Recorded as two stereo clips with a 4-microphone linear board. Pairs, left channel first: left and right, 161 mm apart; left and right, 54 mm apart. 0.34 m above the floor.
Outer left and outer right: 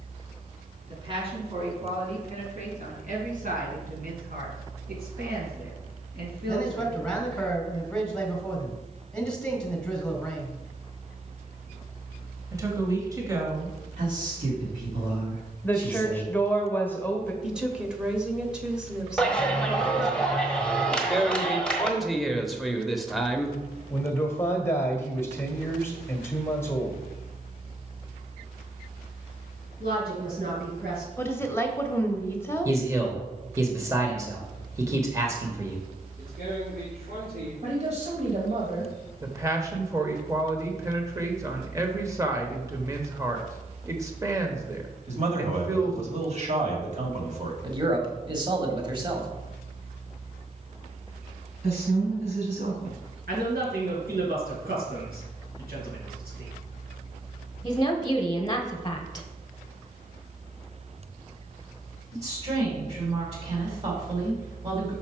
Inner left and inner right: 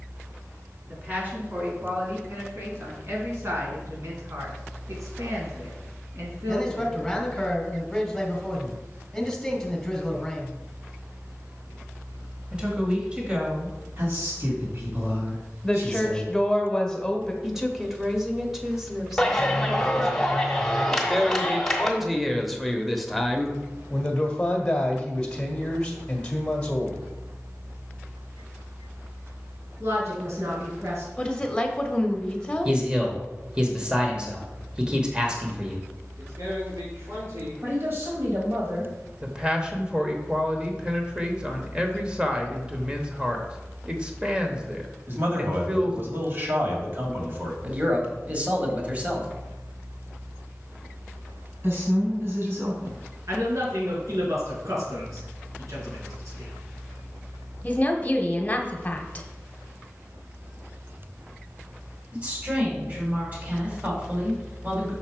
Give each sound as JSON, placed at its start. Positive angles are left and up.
{"t": 0.9, "sound": "a man speaking", "side_deg": -30, "distance_m": 3.0}
{"t": 6.5, "sound": "a man speaking", "side_deg": 5, "distance_m": 1.9}
{"t": 12.5, "sound": "a woman speaking", "side_deg": -20, "distance_m": 2.0}
{"t": 14.0, "sound": "a man speaking", "side_deg": -55, "distance_m": 2.5}
{"t": 15.6, "sound": "a woman speaking", "side_deg": 10, "distance_m": 1.3}
{"t": 17.4, "sound": "a woman speaking", "side_deg": -5, "distance_m": 1.2}
{"t": 19.2, "sound": "a clap", "side_deg": 5, "distance_m": 1.4}
{"t": 20.9, "sound": "a man speaking", "side_deg": 0, "distance_m": 0.9}
{"t": 23.9, "sound": "a man speaking", "side_deg": 15, "distance_m": 1.5}
{"t": 29.8, "sound": "a woman speaking", "side_deg": -60, "distance_m": 4.0}
{"t": 31.2, "sound": "a woman speaking", "side_deg": 15, "distance_m": 1.1}
{"t": 32.6, "sound": "a man speaking", "side_deg": -20, "distance_m": 1.2}
{"t": 36.2, "sound": "a man speaking", "side_deg": -70, "distance_m": 3.5}
{"t": 37.6, "sound": "a man speaking", "side_deg": -45, "distance_m": 2.0}
{"t": 39.2, "sound": "a man speaking", "side_deg": -20, "distance_m": 0.9}
{"t": 45.1, "sound": "a man speaking", "side_deg": -45, "distance_m": 2.0}
{"t": 47.6, "sound": "a man speaking", "side_deg": -30, "distance_m": 1.4}
{"t": 51.6, "sound": "a woman speaking", "side_deg": -55, "distance_m": 3.0}
{"t": 53.3, "sound": "a man speaking", "side_deg": -70, "distance_m": 4.0}
{"t": 57.6, "sound": "a woman speaking", "side_deg": 25, "distance_m": 1.1}
{"t": 62.1, "sound": "a woman speaking", "side_deg": -40, "distance_m": 2.0}